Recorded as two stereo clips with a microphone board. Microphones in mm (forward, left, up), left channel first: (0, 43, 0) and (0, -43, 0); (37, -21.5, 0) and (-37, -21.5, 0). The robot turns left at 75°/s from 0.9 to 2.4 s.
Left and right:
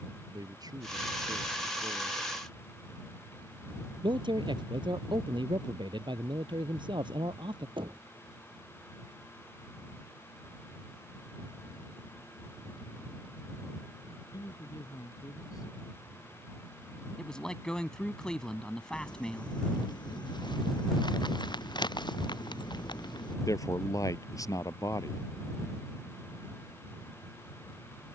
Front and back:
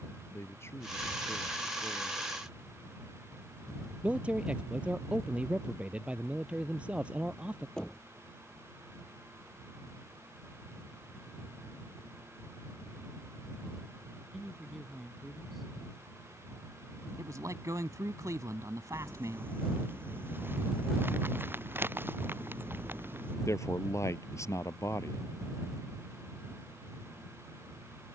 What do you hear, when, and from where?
0.3 s a man speaking: 55° right; by 2.4 s 165° right
4.0 s a man speaking: 105° right
7.8 s knocking: 80° right
14.3 s a man speaking: 90° left
17.2 s a man speaking: 170° left
18.9 s crumpling: 120° left
23.5 s a man speaking: 45° left